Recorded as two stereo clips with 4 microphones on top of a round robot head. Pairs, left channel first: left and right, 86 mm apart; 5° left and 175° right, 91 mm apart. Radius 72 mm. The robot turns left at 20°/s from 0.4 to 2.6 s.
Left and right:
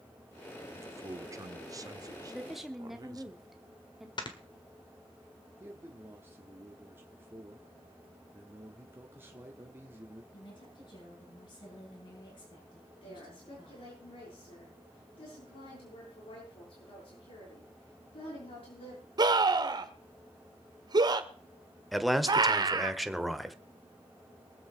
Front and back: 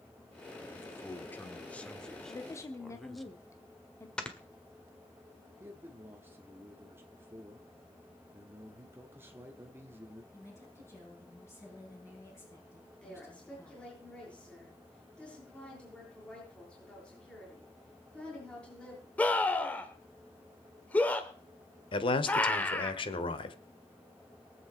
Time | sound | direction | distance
0.7 | a man speaking | 45° right | 1.3 m
2.3 | a woman speaking | straight ahead | 1.0 m
4.2 | snoring | 85° left | 1.7 m
5.6 | a man speaking | 130° right | 1.1 m
10.3 | a woman speaking | 65° left | 9 m
13.0 | a woman speaking | 85° left | 6.5 m
19.2 | a scream | 70° right | 1.5 m
21.9 | a man speaking | straight ahead | 1.4 m